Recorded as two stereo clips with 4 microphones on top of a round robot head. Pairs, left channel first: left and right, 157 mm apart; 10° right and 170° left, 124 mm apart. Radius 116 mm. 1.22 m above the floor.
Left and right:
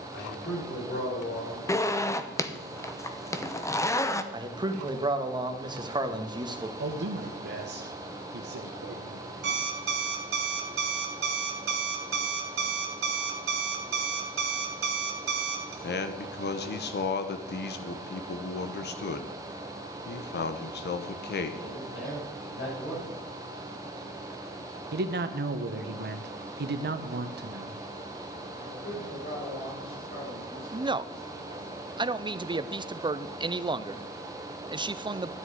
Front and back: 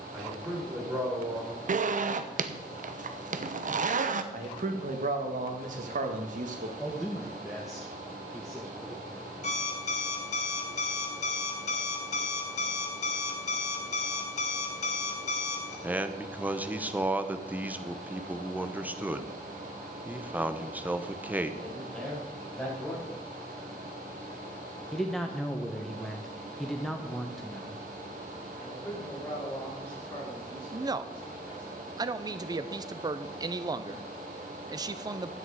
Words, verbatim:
prudently brought along, I have prudently brought along Missus Harling's useful. Oh, do you? Yes. And because he saw that these were people who understood, he found himself a cave. He did not know where he went. He did not want to know. No, I don't mean to be a beast of burden any longer. And she flung the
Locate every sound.
0.1 s a man speaking: 100° left, 4 m
1.7 s a zipper: 160° left, 0.9 m
4.3 s a man speaking: 155° right, 1.4 m
6.8 s a man speaking: 100° right, 1.0 m
9.4 s an alarm clock: 60° right, 1.4 m
15.8 s a man speaking: 95° left, 0.9 m
21.6 s a man speaking: 75° left, 7 m
24.9 s a man speaking: 95° right, 1.1 m
28.6 s a man speaking: 65° left, 4.5 m
30.7 s a man speaking: 140° right, 0.6 m